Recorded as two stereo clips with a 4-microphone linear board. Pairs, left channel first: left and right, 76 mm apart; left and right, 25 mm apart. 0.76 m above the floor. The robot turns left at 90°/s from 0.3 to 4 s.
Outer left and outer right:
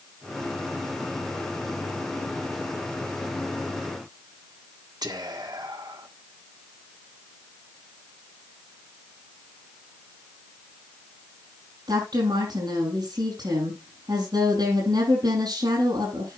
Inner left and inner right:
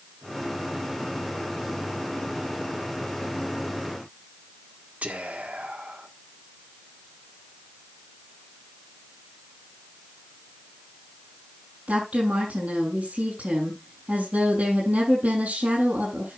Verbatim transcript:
Der Doctor Martineau received him as though there had never been a shadow of offense.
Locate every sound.
5.0 s whispering: 60° right (ahead or behind), 1.6 m
11.9 s a woman speaking: 65° right (ahead or behind), 6.5 m